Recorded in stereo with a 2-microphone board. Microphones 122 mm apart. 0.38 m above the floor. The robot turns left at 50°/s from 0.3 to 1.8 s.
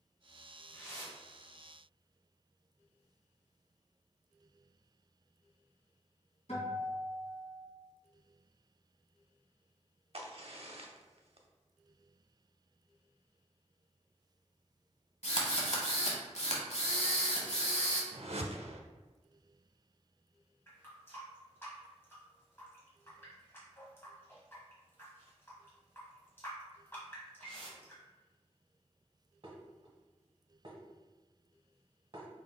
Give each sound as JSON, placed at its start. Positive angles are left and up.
{"t": 0.7, "sound": "a whoosh", "side_deg": 25, "distance_m": 1.7}
{"t": 6.5, "sound": "a guitar", "side_deg": 70, "distance_m": 1.9}
{"t": 10.1, "sound": "a crack", "side_deg": -55, "distance_m": 0.6}
{"t": 15.2, "sound": "a drill", "side_deg": 65, "distance_m": 1.0}
{"t": 18.1, "sound": "a whoosh", "side_deg": -60, "distance_m": 0.5}
{"t": 20.7, "sound": "a running tap", "side_deg": 20, "distance_m": 1.7}
{"t": 27.4, "sound": "a whoosh", "side_deg": 10, "distance_m": 2.0}
{"t": 29.4, "sound": "dishes clattering", "side_deg": -50, "distance_m": 1.2}